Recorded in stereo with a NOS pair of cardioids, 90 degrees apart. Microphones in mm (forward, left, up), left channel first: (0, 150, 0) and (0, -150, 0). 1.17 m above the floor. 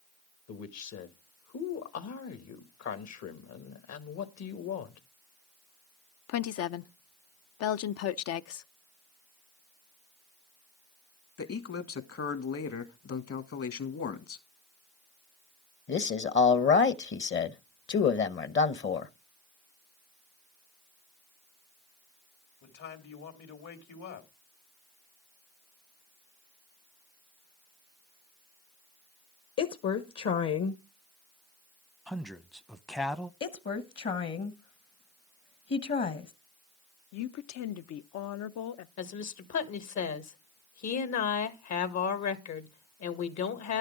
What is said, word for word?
The witch said, "Who are you, countryman, and what do you want?" twenty-seven. Belgian poached eggs. The eclipse occurred later than calculation warrants. "This is all right," he said. "Two of them are done for." "What time do you want me to wake you up?" It's worth trying. Hundreds of cattle. It's worth trying. He tries. You pretend to be honorable. As Mister Putney says, he and I have our record, and we don't have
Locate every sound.
0.5 s a man speaking: 60° left, 1.5 m
6.3 s a woman speaking: 55° left, 0.5 m
11.4 s a man speaking: 50° left, 1.6 m
15.9 s a man speaking: 40° left, 0.9 m
22.6 s a man speaking: 70° left, 2.5 m
29.6 s a woman speaking: 50° left, 1.1 m
32.1 s a man speaking: straight ahead, 0.7 m
33.4 s a woman speaking: 40° left, 1.0 m
37.1 s a woman speaking: 65° left, 0.7 m
39.0 s a woman speaking: 65° left, 1.7 m